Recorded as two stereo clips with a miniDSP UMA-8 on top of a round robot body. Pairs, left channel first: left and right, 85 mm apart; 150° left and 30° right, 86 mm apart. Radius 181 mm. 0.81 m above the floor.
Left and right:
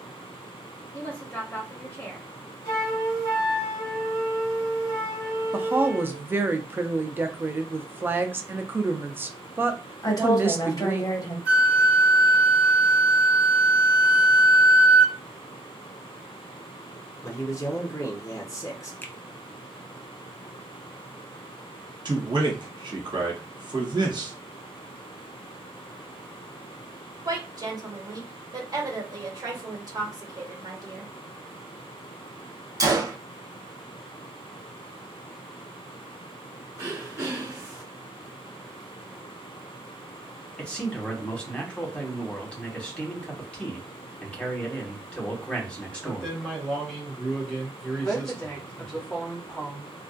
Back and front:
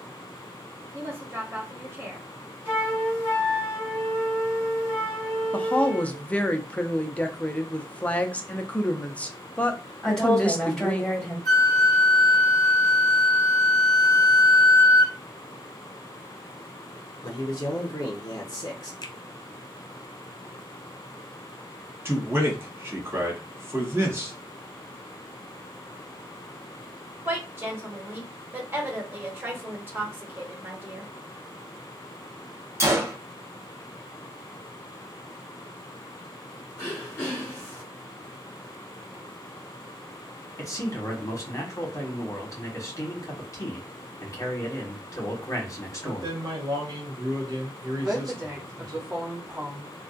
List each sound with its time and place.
0.9 s a woman speaking: 20° left, 1.4 m
2.6 s a flute: 40° left, 1.0 m
5.5 s a woman speaking: 145° right, 0.6 m
10.0 s a woman speaking: 70° left, 1.5 m
11.4 s a flute: 20° right, 1.3 m
17.2 s a man speaking: 130° left, 0.7 m
19.0 s a finger snap: 150° left, 0.6 m
22.1 s a man speaking: 85° right, 1.3 m
27.2 s a woman speaking: 80° right, 1.3 m
32.8 s a gunshot: 70° right, 1.0 m
36.8 s throat clearing: 150° right, 0.5 m
40.6 s a man speaking: 160° left, 1.2 m
46.0 s a man speaking: 5° left, 1.0 m
48.0 s a woman speaking: 20° left, 1.1 m